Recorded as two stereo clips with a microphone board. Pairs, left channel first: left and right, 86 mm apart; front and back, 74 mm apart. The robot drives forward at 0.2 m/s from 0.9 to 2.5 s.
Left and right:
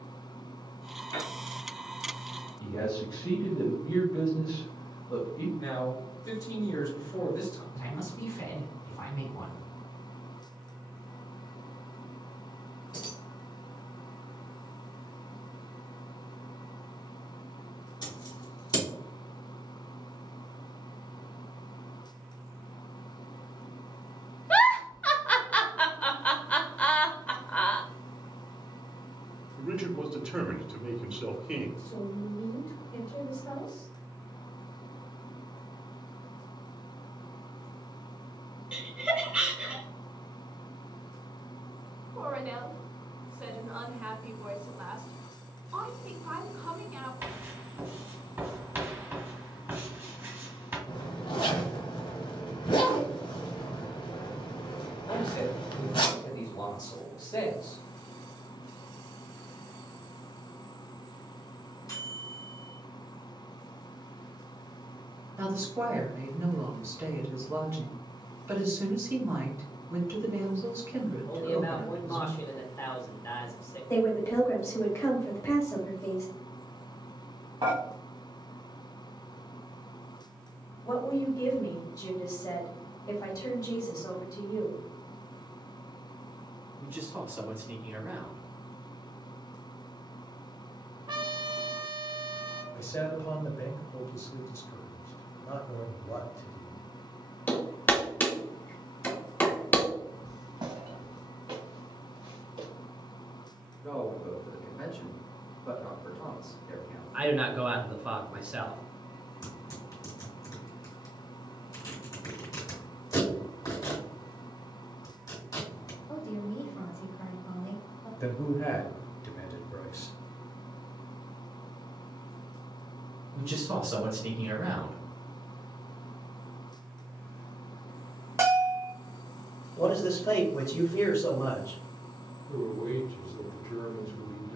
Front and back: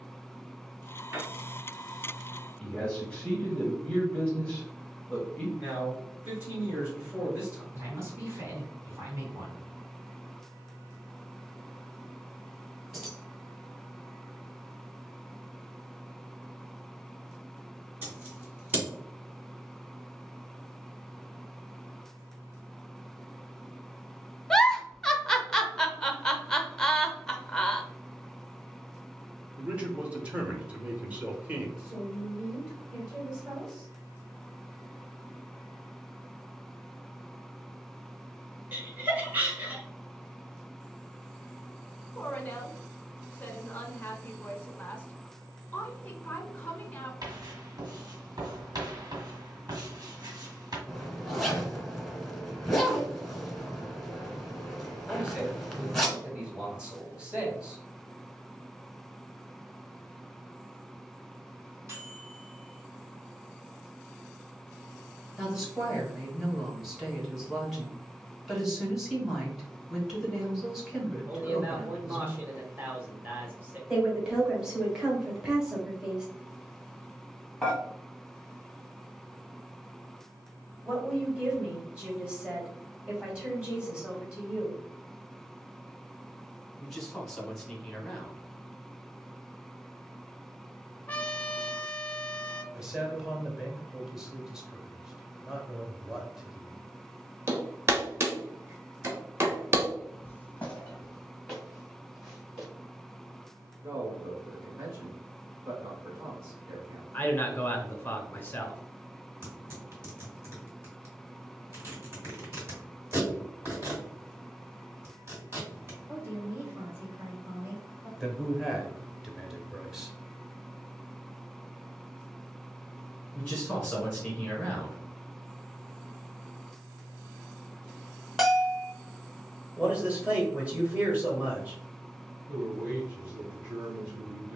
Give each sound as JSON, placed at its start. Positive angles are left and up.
{"t": 1.1, "sound": "a piano", "azimuth_deg": 115, "distance_m": 1.4}
{"t": 2.6, "sound": "a man speaking", "azimuth_deg": 80, "distance_m": 2.0}
{"t": 5.6, "sound": "a man speaking", "azimuth_deg": 120, "distance_m": 1.5}
{"t": 7.7, "sound": "a man speaking", "azimuth_deg": 130, "distance_m": 2.5}
{"t": 12.9, "sound": "keys jangling", "azimuth_deg": 90, "distance_m": 1.4}
{"t": 18.0, "sound": "scissors", "azimuth_deg": 120, "distance_m": 2.0}
{"t": 24.5, "sound": "a giggle", "azimuth_deg": 60, "distance_m": 0.5}
{"t": 29.6, "sound": "a man speaking", "azimuth_deg": -140, "distance_m": 0.9}
{"t": 31.8, "sound": "a woman speaking", "azimuth_deg": 110, "distance_m": 1.7}
{"t": 38.7, "sound": "laughter", "azimuth_deg": -145, "distance_m": 1.2}
{"t": 42.1, "sound": "a woman speaking", "azimuth_deg": -40, "distance_m": 1.0}
{"t": 47.2, "sound": "writing", "azimuth_deg": -150, "distance_m": 1.5}
{"t": 50.9, "sound": "a zipper", "azimuth_deg": 85, "distance_m": 1.0}
{"t": 55.1, "sound": "a man speaking", "azimuth_deg": 110, "distance_m": 2.0}
{"t": 61.9, "sound": "a microwave", "azimuth_deg": 130, "distance_m": 2.0}
{"t": 65.4, "sound": "a woman speaking", "azimuth_deg": -95, "distance_m": 1.7}
{"t": 71.3, "sound": "a man speaking", "azimuth_deg": 130, "distance_m": 1.1}
{"t": 73.9, "sound": "a woman speaking", "azimuth_deg": 105, "distance_m": 1.3}
{"t": 77.6, "sound": "dishes clattering", "azimuth_deg": -80, "distance_m": 2.5}
{"t": 80.8, "sound": "a woman speaking", "azimuth_deg": 110, "distance_m": 2.0}
{"t": 86.8, "sound": "a man speaking", "azimuth_deg": -75, "distance_m": 1.3}
{"t": 91.1, "sound": "a trumpet", "azimuth_deg": -70, "distance_m": 0.6}
{"t": 92.7, "sound": "a man speaking", "azimuth_deg": 100, "distance_m": 1.1}
{"t": 97.5, "sound": "hammering", "azimuth_deg": 145, "distance_m": 0.9}
{"t": 100.2, "sound": "footsteps", "azimuth_deg": -50, "distance_m": 0.6}
{"t": 103.8, "sound": "a man speaking", "azimuth_deg": 165, "distance_m": 1.1}
{"t": 107.1, "sound": "a man speaking", "azimuth_deg": -35, "distance_m": 0.9}
{"t": 109.4, "sound": "tearing paper", "azimuth_deg": 125, "distance_m": 2.0}
{"t": 116.1, "sound": "a woman speaking", "azimuth_deg": 130, "distance_m": 2.0}
{"t": 118.2, "sound": "a man speaking", "azimuth_deg": 100, "distance_m": 1.0}
{"t": 123.3, "sound": "a man speaking", "azimuth_deg": -75, "distance_m": 1.5}
{"t": 128.4, "sound": "a bell", "azimuth_deg": -90, "distance_m": 0.9}
{"t": 129.8, "sound": "a man speaking", "azimuth_deg": 120, "distance_m": 1.5}
{"t": 132.5, "sound": "a man speaking", "azimuth_deg": 105, "distance_m": 2.0}